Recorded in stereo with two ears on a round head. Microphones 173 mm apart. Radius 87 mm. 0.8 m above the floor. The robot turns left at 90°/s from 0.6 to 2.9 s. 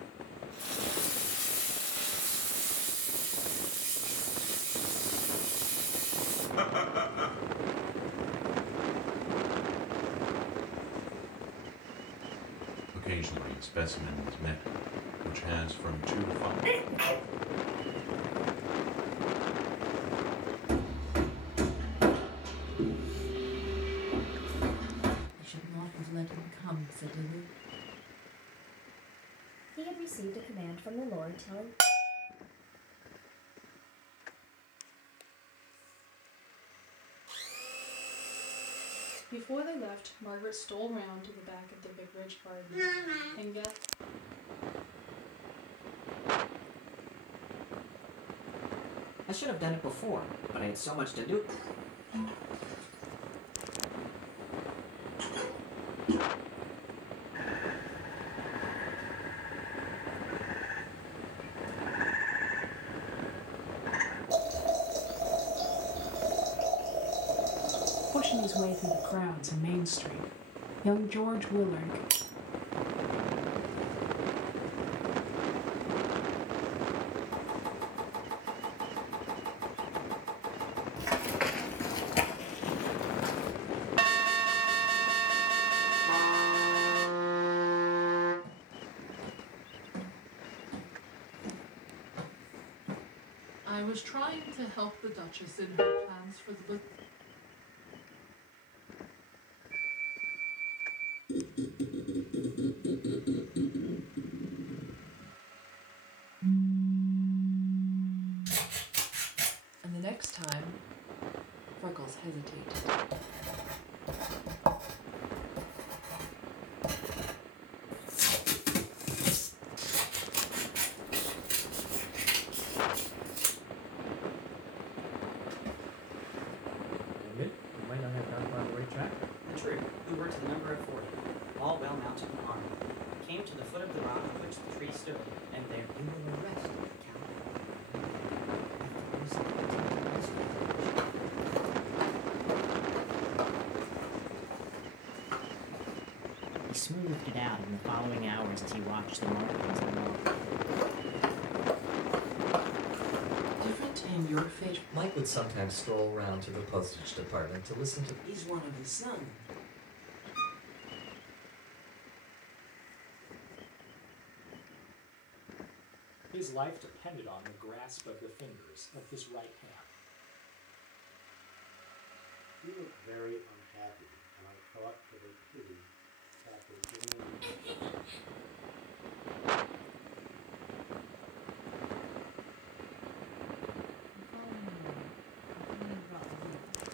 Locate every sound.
0.6 s frying: 135° left, 1.6 m; by 6.5 s 70° right, 1.6 m
6.6 s laughter: 55° left (ahead or behind), 1.5 m
12.9 s a man speaking: 45° right (ahead or behind), 1.5 m
16.6 s a sneeze: 65° right (ahead or behind), 1.8 m
20.7 s hammering: 30° right (ahead or behind), 0.7 m
25.4 s a woman speaking: 65° right (ahead or behind), 1.3 m
29.8 s a woman speaking: 5° left (ahead or behind), 1.0 m
31.8 s a bell: 65° right (ahead or behind), 0.7 m
37.3 s a blender: 40° right (ahead or behind), 1.1 m
39.3 s a woman speaking: 30° left (ahead or behind), 1.9 m
42.7 s a child speaking: 80° right, 4 m
49.3 s a man speaking: 30° left (ahead or behind), 1.0 m
51.5 s a toilet flushing: 50° right (ahead or behind), 1.7 m
57.4 s a bird: 80° left, 1.7 m
64.3 s boiling: 35° right (ahead or behind), 1.3 m
68.1 s a woman speaking: 40° left (ahead or behind), 1.1 m
72.1 s breaking glass: 40° right (ahead or behind), 0.5 m
77.3 s chopping: 75° right (ahead or behind), 1.9 m
81.0 s running footsteps: 20° right (ahead or behind), 1.0 m; by 83.5 s 50° left (ahead or behind), 1.7 m
84.0 s an alarm: 25° right (ahead or behind), 0.7 m
86.1 s a trumpet: 80° right, 3.5 m
88.4 s footsteps: 55° right (ahead or behind), 1.7 m; by 93.0 s 50° right (ahead or behind), 3 m
93.7 s a woman speaking: 70° right (ahead or behind), 3 m
95.8 s a piano: 50° left (ahead or behind), 2 m
99.7 s a flute: 55° right (ahead or behind), 3.5 m
101.3 s a squeak: 70° left (ahead or behind), 1.8 m
106.4 s a pop: 35° right (ahead or behind), 0.8 m
108.5 s scissors: 50° right (ahead or behind), 1.9 m
109.8 s a woman speaking: 25° right (ahead or behind), 1.2 m
112.7 s writing: 75° right (ahead or behind), 1.2 m
117.9 s tape being pulled: 50° left (ahead or behind), 1.0 m
119.8 s scissors: 50° right (ahead or behind), 1.5 m
125.5 s a splash: 70° right (ahead or behind), 3 m
127.2 s a man speaking: 15° right (ahead or behind), 0.6 m
129.4 s a man speaking: 60° right (ahead or behind), 2 m
135.9 s a man speaking: 65° right (ahead or behind), 2.5 m
141.0 s footsteps: 25° right (ahead or behind), 0.8 m; by 146.0 s 60° right (ahead or behind), 3.5 m
146.7 s a man speaking: 35° right (ahead or behind), 0.6 m
150.2 s footsteps: 55° left (ahead or behind), 2.0 m; by 154.5 s 65° right (ahead or behind), 1.7 m
153.6 s a woman speaking: 80° right, 2.5 m
154.9 s a man speaking: 60° right (ahead or behind), 2.5 m
158.2 s a woman speaking: 55° right (ahead or behind), 2.5 m
160.3 s a violin: 75° left (ahead or behind), 0.8 m
166.3 s a man speaking: 65° left (ahead or behind), 1.4 m
172.6 s a man speaking: 55° right (ahead or behind), 2.5 m
177.4 s a giggle: 75° right (ahead or behind), 3.5 m
184.1 s a woman speaking: 70° right (ahead or behind), 4 m